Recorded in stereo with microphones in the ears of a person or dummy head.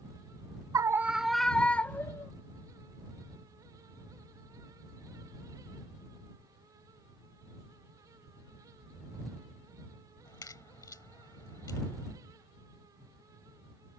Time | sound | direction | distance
0.7 | a scream | 20° right (ahead or behind) | ?
10.2 | a crack | 20° left (ahead or behind) | ?